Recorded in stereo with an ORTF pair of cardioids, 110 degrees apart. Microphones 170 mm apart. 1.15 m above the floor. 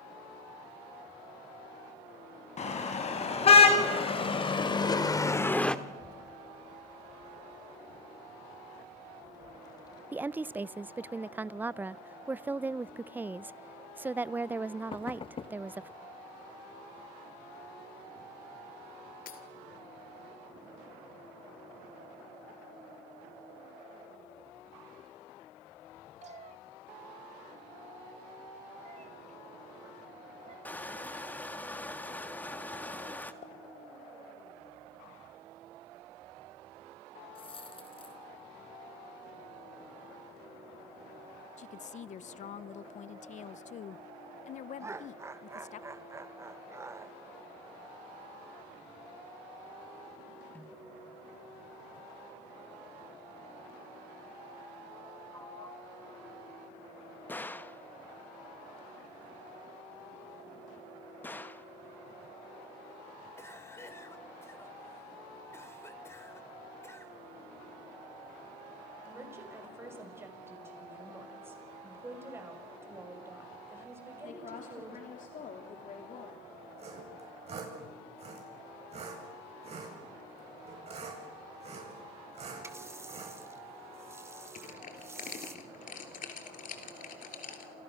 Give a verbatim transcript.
The empty spaces between the candelabra were filled in with bouquets, so that where there was not a light, there was a... You could see their strong little pointed tails too, and their webbed feet with a step. Merchant at first objected to the marks, and pointed out to Molly Dot that he was beginning to show a running skull with gray blood.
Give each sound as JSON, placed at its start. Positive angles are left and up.
{"t": 2.6, "sound": "a car horn", "azimuth_deg": 40, "distance_m": 4.5}
{"t": 5.9, "sound": "a child speaking", "azimuth_deg": 25, "distance_m": 1.6}
{"t": 10.1, "sound": "a woman speaking", "azimuth_deg": -10, "distance_m": 0.5}
{"t": 14.9, "sound": "knocking", "azimuth_deg": 30, "distance_m": 0.9}
{"t": 19.3, "sound": "breaking glass", "azimuth_deg": 60, "distance_m": 3.0}
{"t": 26.2, "sound": "a cat meowing", "azimuth_deg": -45, "distance_m": 3.0}
{"t": 30.6, "sound": "crushing", "azimuth_deg": 10, "distance_m": 1.5}
{"t": 33.4, "sound": "a pop", "azimuth_deg": 40, "distance_m": 0.8}
{"t": 37.4, "sound": "a dropped coin", "azimuth_deg": 35, "distance_m": 4.0}
{"t": 41.6, "sound": "a woman speaking", "azimuth_deg": 45, "distance_m": 0.6}
{"t": 44.8, "sound": "laughter", "azimuth_deg": -15, "distance_m": 0.9}
{"t": 50.5, "sound": "a snare drum", "azimuth_deg": 10, "distance_m": 7.0}
{"t": 55.3, "sound": "a sliding door", "azimuth_deg": 20, "distance_m": 3.5}
{"t": 57.3, "sound": "a gunshot", "azimuth_deg": 10, "distance_m": 0.8}
{"t": 63.4, "sound": "a cough", "azimuth_deg": 15, "distance_m": 4.0}
{"t": 69.1, "sound": "a woman speaking", "azimuth_deg": -15, "distance_m": 6.5}
{"t": 74.2, "sound": "a woman speaking", "azimuth_deg": 50, "distance_m": 3.0}
{"t": 76.8, "sound": "sawing", "azimuth_deg": -40, "distance_m": 8.0}
{"t": 82.6, "sound": "a running tap", "azimuth_deg": -15, "distance_m": 2.5}
{"t": 84.5, "sound": "crushing", "azimuth_deg": 50, "distance_m": 3.0}